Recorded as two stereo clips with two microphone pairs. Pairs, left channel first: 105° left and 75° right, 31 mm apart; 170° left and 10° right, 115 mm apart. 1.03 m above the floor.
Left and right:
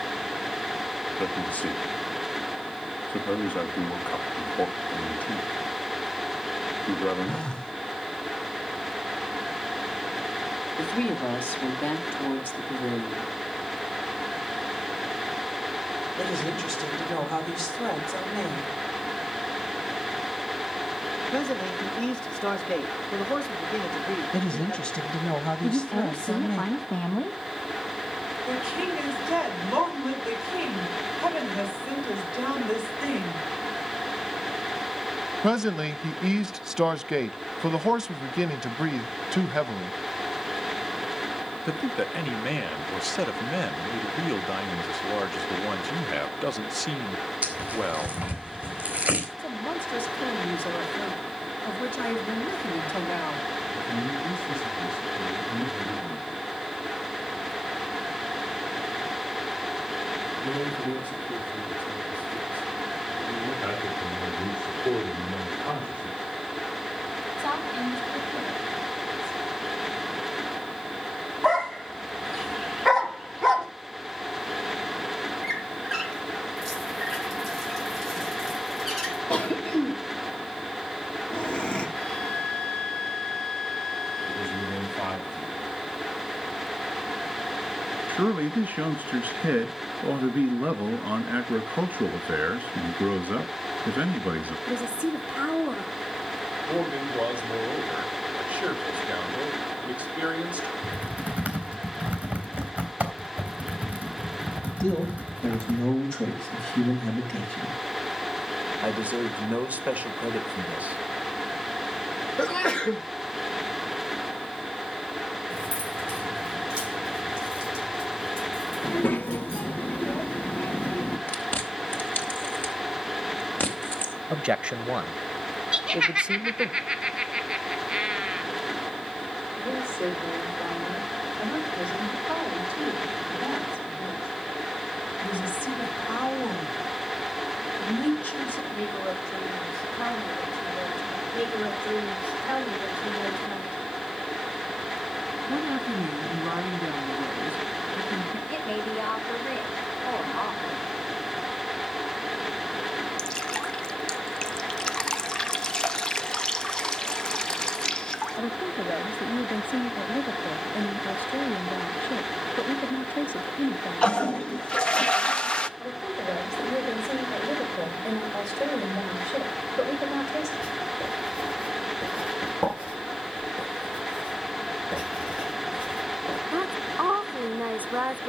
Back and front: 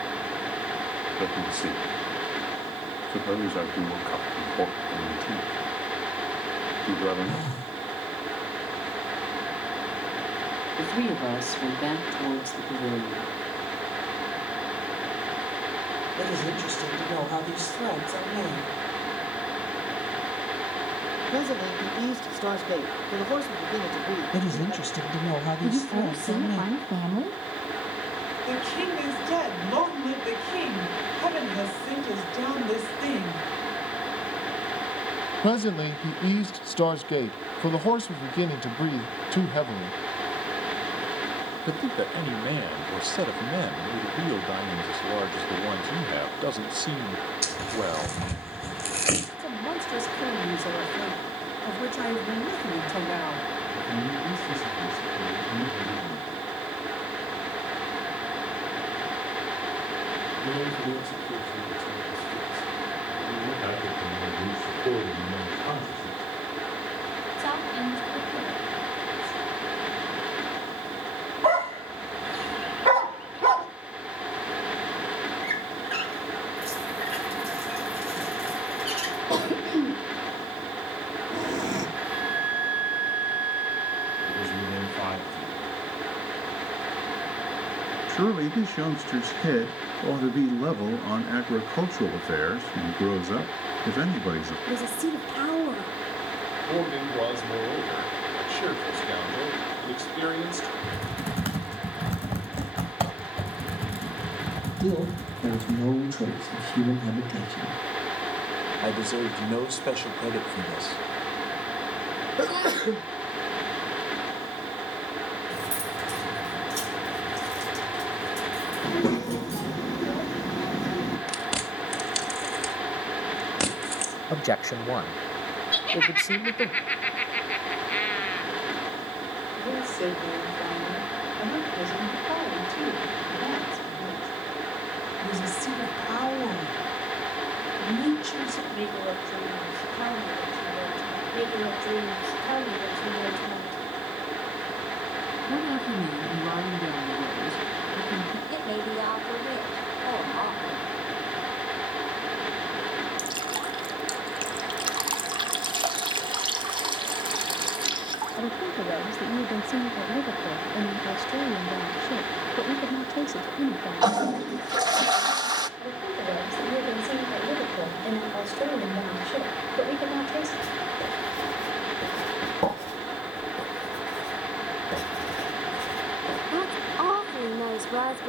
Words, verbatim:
Let him sit. Suppose I do a cup of hot and tea. You'd rather not? The three of us went back towards the pavilion. It is interesting to know how these threads are made. Presently, confused starts bait, for the horse is beginning to breathe. It is interesting to know how these threads are made. Find a family? The king is dead. Long live the king. Heaven has sent us down this thing. Presently, he eased Star's gait, for the horse was beginning to breathe too heavily. To think that any man or set of men with real diamonds as large as the ones you have doesn't seem, well... It's a monstrous killing use of our fate, of which I have been nothing until now. Surely this youngster's head ought to be level on agricultural affairs when he grows up, if anybody's a... There's a seat of power. Morgan was, moreover, a cheerful scoundrel, experienced. Still, there was no trace of human habitation. I deserved no special credit for this. Objection one. It would seem that the... Yes, said Grandfather. And my cousin the power, too. That's good. There's a seat of power. Nature's make her up dreams. Tell me what you know tonight. Make her up dreams. Tell me what you know tonight. One afternoon, in riding down the road, it may be off the ridge, or off the ridge. I think the roads that you had been seen at Liverpool in an Australian bound ship, but we could not trace it to anything. I think the roads that you had been seen at Liverpool in an Australian bound ship, but we could not trace it. That's awfully nice raspberry.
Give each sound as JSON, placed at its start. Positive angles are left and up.
{"t": 1.2, "sound": "a man speaking", "azimuth_deg": 70, "distance_m": 1.7}
{"t": 7.3, "sound": "a phone buzzing", "azimuth_deg": 155, "distance_m": 0.7}
{"t": 10.8, "sound": "a woman speaking", "azimuth_deg": 95, "distance_m": 2.5}
{"t": 16.2, "sound": "a woman speaking", "azimuth_deg": 20, "distance_m": 5.5}
{"t": 21.3, "sound": "a man speaking", "azimuth_deg": 40, "distance_m": 1.9}
{"t": 24.3, "sound": "a woman speaking", "azimuth_deg": 160, "distance_m": 1.0}
{"t": 25.6, "sound": "a woman speaking", "azimuth_deg": 40, "distance_m": 1.1}
{"t": 28.5, "sound": "a woman speaking", "azimuth_deg": -5, "distance_m": 5.0}
{"t": 35.4, "sound": "a man speaking", "azimuth_deg": -155, "distance_m": 0.6}
{"t": 41.6, "sound": "a man speaking", "azimuth_deg": 15, "distance_m": 0.6}
{"t": 47.4, "sound": "tearing paper", "azimuth_deg": -35, "distance_m": 3.5}
{"t": 49.4, "sound": "a man speaking", "azimuth_deg": 100, "distance_m": 2.0}
{"t": 53.7, "sound": "a man speaking", "azimuth_deg": -15, "distance_m": 8.5}
{"t": 60.4, "sound": "a man speaking", "azimuth_deg": -35, "distance_m": 10.0}
{"t": 63.6, "sound": "a man speaking", "azimuth_deg": -20, "distance_m": 3.0}
{"t": 67.4, "sound": "a woman speaking", "azimuth_deg": 5, "distance_m": 7.5}
{"t": 71.4, "sound": "a dog barking", "azimuth_deg": 10, "distance_m": 2.5}
{"t": 75.4, "sound": "a squeak", "azimuth_deg": 15, "distance_m": 3.5}
{"t": 79.3, "sound": "a cough", "azimuth_deg": 45, "distance_m": 2.5}
{"t": 82.0, "sound": "a flute", "azimuth_deg": 95, "distance_m": 1.8}
{"t": 84.2, "sound": "a man speaking", "azimuth_deg": 0, "distance_m": 6.5}
{"t": 88.1, "sound": "a man speaking", "azimuth_deg": -65, "distance_m": 1.4}
{"t": 94.7, "sound": "a woman speaking", "azimuth_deg": -15, "distance_m": 2.0}
{"t": 96.7, "sound": "a man speaking", "azimuth_deg": -30, "distance_m": 2.5}
{"t": 100.8, "sound": "typing on a keyboard", "azimuth_deg": -35, "distance_m": 3.5}
{"t": 104.8, "sound": "a man speaking", "azimuth_deg": 35, "distance_m": 5.5}
{"t": 108.8, "sound": "a man speaking", "azimuth_deg": -45, "distance_m": 1.3}
{"t": 112.4, "sound": "a sneeze", "azimuth_deg": 40, "distance_m": 1.3}
{"t": 115.5, "sound": "keys jangling", "azimuth_deg": -15, "distance_m": 9.5}
{"t": 118.8, "sound": "a child speaking", "azimuth_deg": 115, "distance_m": 0.9}
{"t": 121.3, "sound": "chewing", "azimuth_deg": 85, "distance_m": 2.5}
{"t": 124.3, "sound": "a man speaking", "azimuth_deg": -130, "distance_m": 0.5}
{"t": 125.7, "sound": "laughter", "azimuth_deg": -120, "distance_m": 0.9}
{"t": 129.6, "sound": "a woman speaking", "azimuth_deg": -15, "distance_m": 4.5}
{"t": 135.2, "sound": "a woman speaking", "azimuth_deg": 85, "distance_m": 2.5}
{"t": 138.7, "sound": "a woman speaking", "azimuth_deg": 10, "distance_m": 6.0}
{"t": 141.3, "sound": "a woman speaking", "azimuth_deg": -25, "distance_m": 4.0}
{"t": 145.5, "sound": "a woman speaking", "azimuth_deg": -60, "distance_m": 1.6}
{"t": 148.5, "sound": "a woman speaking", "azimuth_deg": 40, "distance_m": 2.0}
{"t": 153.2, "sound": "dripping", "azimuth_deg": 35, "distance_m": 0.5}
{"t": 158.4, "sound": "a woman speaking", "azimuth_deg": 115, "distance_m": 0.7}
{"t": 164.0, "sound": "a toilet flushing", "azimuth_deg": 45, "distance_m": 0.7}
{"t": 165.8, "sound": "a woman speaking", "azimuth_deg": 10, "distance_m": 6.0}
{"t": 170.6, "sound": "writing", "azimuth_deg": -15, "distance_m": 9.5}
{"t": 176.5, "sound": "a woman speaking", "azimuth_deg": -55, "distance_m": 0.6}